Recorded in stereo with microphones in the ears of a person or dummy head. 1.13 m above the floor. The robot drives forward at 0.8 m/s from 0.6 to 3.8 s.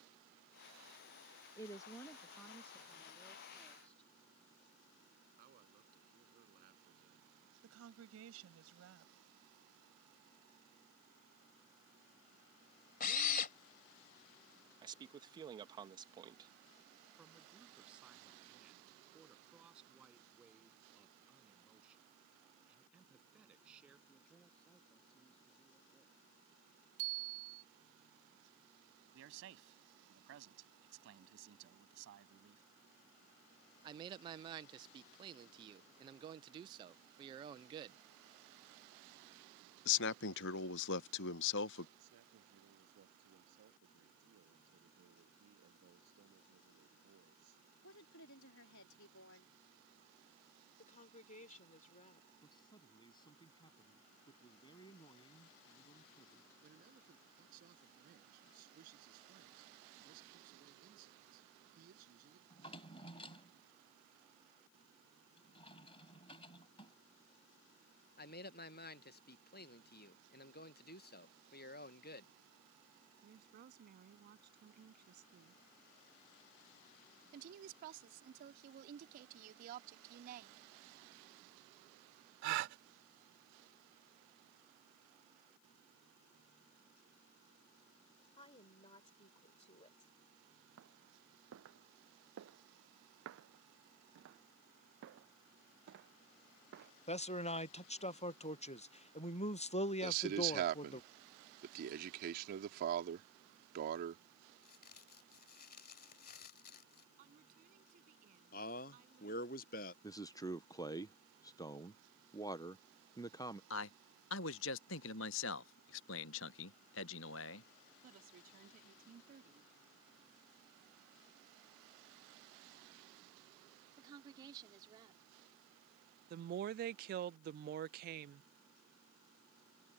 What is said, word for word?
It is one of the finest upon the North Coast. How I'd love to hear her laughter then. The congregation is rapt. I speak with feeling upon this point. From the group of silent men poured a frost-white wave of unemotion, an empathetic share through the cycle seems to be at work. We are safe for the present, exclaimed Jacinto with a sigh of relief. I made up my mind to speak plainly to you, and I'm going to do so, for your own good. The snapping turtle was left to himself a Congregation is rapt. But suddenly something happened, which was very annoying and unpleasant. When an elephant cuts off a branch and swishes his flanks, this keeps away insects. He is usually... I made up my mind to speak plainly to you, and I'm going to do so, for your own good. Nurse Rosemary watched him anxiously. Continue this process until he will indicate to you the object you name. I am not equal to it. Professor and I touched off our torches, and we moved slowly out the door. Thus it has happened the... that the education of the father, daughter... On returning to the inn... Ah, where was Beth? This is true of clay, stone, water, and the comet. I, I was just thinking of myself, explained Chunky, edging away. Let us return to eighteen thirty. The congregation is rapt. The more they killed, the more came.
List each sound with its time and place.
1.6 s a woman speaking: 15° left (ahead or behind); by 4.1 s 5° left (ahead or behind)
5.4 s a man speaking: 45° right (ahead or behind)
7.6 s a woman speaking: 80° right
13.0 s a drill: 50° left (ahead or behind)
14.8 s a man speaking: 25° right (ahead or behind)
17.2 s a man speaking: 5° right (ahead or behind)
24.1 s a man speaking: 5° left (ahead or behind)
27.0 s a bicycle bell: 45° right (ahead or behind)
29.1 s a man speaking: 70° right (ahead or behind)
33.8 s a man speaking: 25° right (ahead or behind)
39.9 s a man speaking: 60° left (ahead or behind)
42.0 s a man speaking: 85° right
47.8 s a woman speaking: 70° left (ahead or behind)
50.8 s a woman speaking: 40° left (ahead or behind)
52.4 s a man speaking: 25° left (ahead or behind)
56.6 s a man speaking: 45° right (ahead or behind)
62.5 s a drawer: 30° left (ahead or behind)
68.2 s a man speaking: 45° left (ahead or behind)
73.2 s a woman speaking: 55° right (ahead or behind)
77.3 s a woman speaking: 50° right (ahead or behind)
82.4 s a gasp: 70° right (ahead or behind)
88.4 s a woman speaking: 30° left (ahead or behind)
90.8 s footsteps: 85° right; by 96.9 s 60° right (ahead or behind)
97.1 s a man speaking: 30° left (ahead or behind)
100.0 s a man speaking: 50° right (ahead or behind)
104.6 s a crack: 55° left (ahead or behind)
107.2 s a woman speaking: 40° right (ahead or behind)
108.5 s a man speaking: 40° left (ahead or behind)
110.0 s a man speaking: 15° left (ahead or behind)
113.7 s a man speaking: 65° left (ahead or behind)
118.0 s a woman speaking: 45° right (ahead or behind)
124.0 s a woman speaking: 20° right (ahead or behind)
126.3 s a woman speaking: 45° right (ahead or behind)